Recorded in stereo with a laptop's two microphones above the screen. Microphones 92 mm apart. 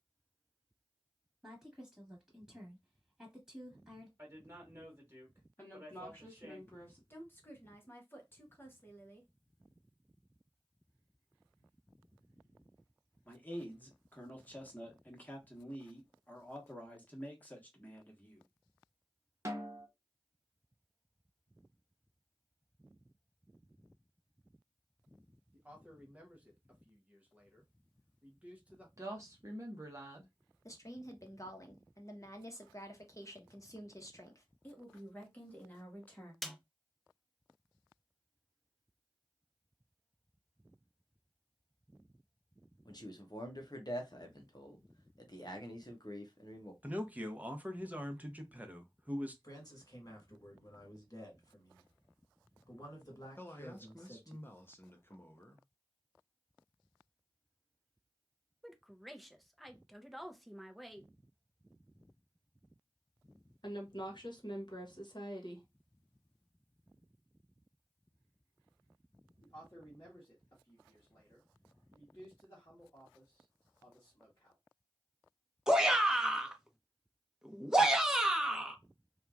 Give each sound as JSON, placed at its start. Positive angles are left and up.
{"t": 1.4, "sound": "a woman speaking", "side_deg": -5, "distance_m": 1.3}
{"t": 4.2, "sound": "a man speaking", "side_deg": -30, "distance_m": 1.3}
{"t": 5.6, "sound": "a woman speaking", "side_deg": 25, "distance_m": 1.0}
{"t": 7.1, "sound": "a woman speaking", "side_deg": 25, "distance_m": 0.6}
{"t": 13.2, "sound": "a man speaking", "side_deg": 20, "distance_m": 1.1}
{"t": 19.4, "sound": "a snare drum", "side_deg": -35, "distance_m": 0.5}
{"t": 25.5, "sound": "a man speaking", "side_deg": -15, "distance_m": 0.7}
{"t": 29.0, "sound": "a woman speaking", "side_deg": -35, "distance_m": 0.7}
{"t": 30.6, "sound": "a woman speaking", "side_deg": 35, "distance_m": 0.8}
{"t": 34.6, "sound": "a woman speaking", "side_deg": 15, "distance_m": 0.8}
{"t": 36.4, "sound": "a snare drum", "side_deg": 0, "distance_m": 0.7}
{"t": 42.9, "sound": "a man speaking", "side_deg": 45, "distance_m": 0.7}
{"t": 46.8, "sound": "a man speaking", "side_deg": -15, "distance_m": 0.7}
{"t": 49.4, "sound": "a man speaking", "side_deg": 40, "distance_m": 1.4}
{"t": 53.4, "sound": "a man speaking", "side_deg": 25, "distance_m": 0.6}
{"t": 58.6, "sound": "a woman speaking", "side_deg": 0, "distance_m": 0.6}
{"t": 63.6, "sound": "a woman speaking", "side_deg": 50, "distance_m": 1.0}
{"t": 69.4, "sound": "a man speaking", "side_deg": 35, "distance_m": 0.9}
{"t": 75.7, "sound": "a shout", "side_deg": -5, "distance_m": 0.8}